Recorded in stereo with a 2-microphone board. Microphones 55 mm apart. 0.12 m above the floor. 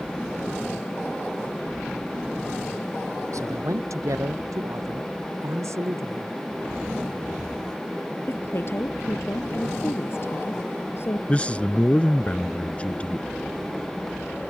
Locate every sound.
3.3 s a man speaking: 75° right (ahead or behind); by 6.4 s 60° right (ahead or behind)
8.3 s a woman speaking: 50° left (ahead or behind)
11.3 s a man speaking: 25° left (ahead or behind)